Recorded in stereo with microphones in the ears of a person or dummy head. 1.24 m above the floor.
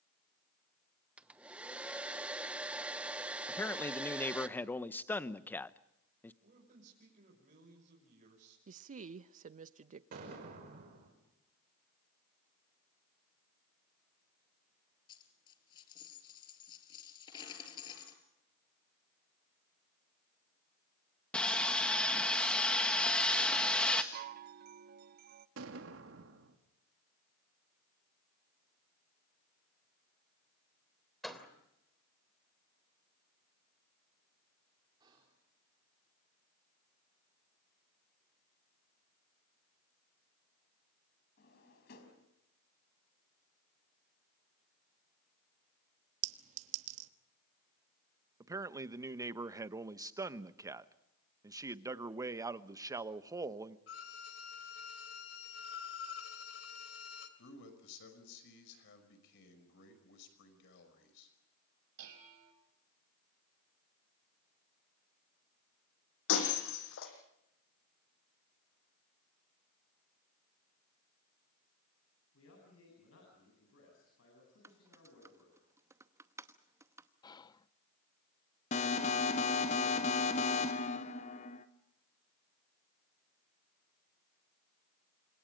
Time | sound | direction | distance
1.2 | a hair dryer | 10° right (ahead or behind) | 1.1 m
3.5 | a man speaking | 15° left (ahead or behind) | 0.7 m
6.4 | a man speaking | 45° right (ahead or behind) | 6.5 m
8.7 | a woman speaking | 45° right (ahead or behind) | 0.8 m
10.1 | an explosion | 50° right (ahead or behind) | 5 m
15.1 | a dropped coin | 25° left (ahead or behind) | 4.5 m
21.3 | sawing | 10° left (ahead or behind) | 1.7 m
24.1 | a chime | 55° right (ahead or behind) | 0.9 m
25.6 | an explosion | 75° right (ahead or behind) | 2.5 m
31.2 | a door slam | centre (ahead or behind) | 3 m
35.0 | whispering | 30° right (ahead or behind) | 3.5 m
41.4 | a drawer | 55° left (ahead or behind) | 5 m
46.2 | a clink | 45° right (ahead or behind) | 1.5 m
48.4 | a man speaking | 15° right (ahead or behind) | 0.9 m
53.9 | a violin | 80° left | 3.5 m
57.4 | a man speaking | 65° left (ahead or behind) | 6 m
62.0 | dishes clattering | 85° right | 4.5 m
66.3 | breaking glass | 75° left (ahead or behind) | 5 m
72.3 | a man speaking | 90° left | 9.5 m
74.6 | typing on a keyboard | 15° right (ahead or behind) | 1.0 m
77.2 | whispering | 25° left (ahead or behind) | 0.7 m
78.7 | an alarm | 35° left (ahead or behind) | 1.2 m